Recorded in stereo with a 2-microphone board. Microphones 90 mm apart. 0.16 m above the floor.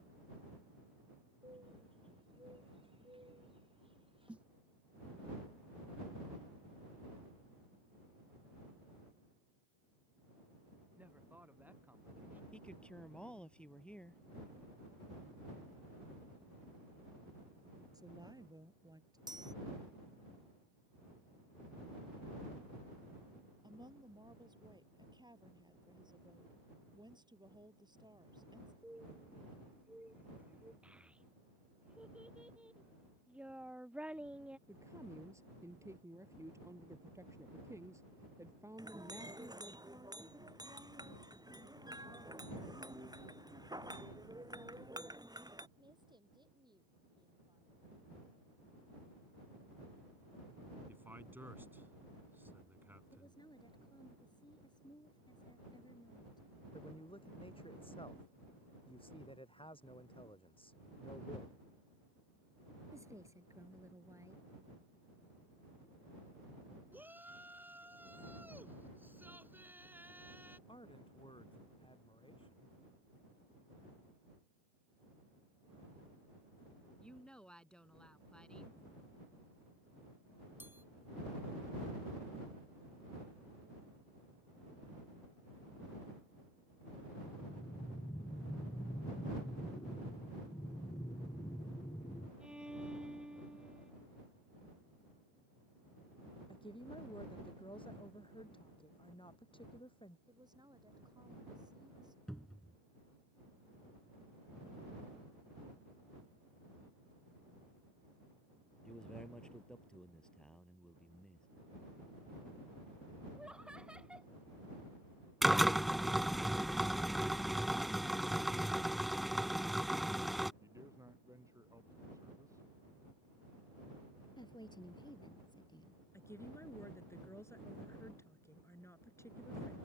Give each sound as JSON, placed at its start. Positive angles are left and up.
{"t": 1.4, "sound": "a bird", "side_deg": -80}
{"t": 4.3, "sound": "a snare drum", "side_deg": -15}
{"t": 11.0, "sound": "a man speaking", "side_deg": -20}
{"t": 12.5, "sound": "a woman speaking", "side_deg": 10}
{"t": 17.9, "sound": "a woman speaking", "side_deg": -45}
{"t": 19.3, "sound": "a chime", "side_deg": -50}
{"t": 23.6, "sound": "a woman speaking", "side_deg": -55}
{"t": 28.8, "sound": "a bird", "side_deg": -15}
{"t": 30.8, "sound": "a child speaking", "side_deg": -15}
{"t": 34.7, "sound": "a man speaking", "side_deg": -35}
{"t": 38.8, "sound": "a clink", "side_deg": -45}
{"t": 45.8, "sound": "a woman speaking", "side_deg": -55}
{"t": 50.9, "sound": "a man speaking", "side_deg": -25}
{"t": 53.1, "sound": "a woman speaking", "side_deg": 55}
{"t": 56.7, "sound": "a man speaking", "side_deg": 80}
{"t": 62.9, "sound": "a woman speaking", "side_deg": -35}
{"t": 66.9, "sound": "a shout", "side_deg": -20}
{"t": 70.7, "sound": "a man speaking", "side_deg": 75}
{"t": 77.0, "sound": "a woman speaking", "side_deg": 10}
{"t": 80.6, "sound": "a chime", "side_deg": -20}
{"t": 87.3, "sound": "breathing", "side_deg": 45}
{"t": 92.4, "sound": "a violin", "side_deg": -10}
{"t": 96.5, "sound": "a woman speaking", "side_deg": 70}
{"t": 100.3, "sound": "a woman speaking", "side_deg": -50}
{"t": 102.3, "sound": "a cupboard door", "side_deg": 5}
{"t": 108.8, "sound": "a man speaking", "side_deg": 10}
{"t": 113.3, "sound": "laughter", "side_deg": -10}
{"t": 115.4, "sound": "a drill", "side_deg": 0}
{"t": 120.6, "sound": "a man speaking", "side_deg": -35}
{"t": 124.4, "sound": "a woman speaking", "side_deg": 55}
{"t": 126.1, "sound": "a woman speaking", "side_deg": 30}